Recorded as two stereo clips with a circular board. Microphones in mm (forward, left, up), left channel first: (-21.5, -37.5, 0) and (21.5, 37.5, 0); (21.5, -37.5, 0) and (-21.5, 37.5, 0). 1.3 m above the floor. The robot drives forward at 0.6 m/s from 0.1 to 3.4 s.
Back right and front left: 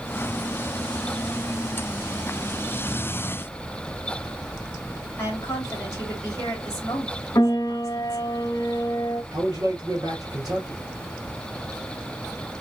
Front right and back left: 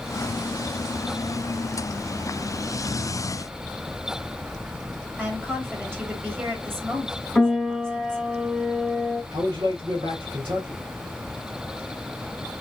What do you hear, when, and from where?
5.2 s a woman speaking: 170° right, 2.5 m
7.3 s a piano: 155° right, 1.8 m
9.3 s a man speaking: 110° left, 2 m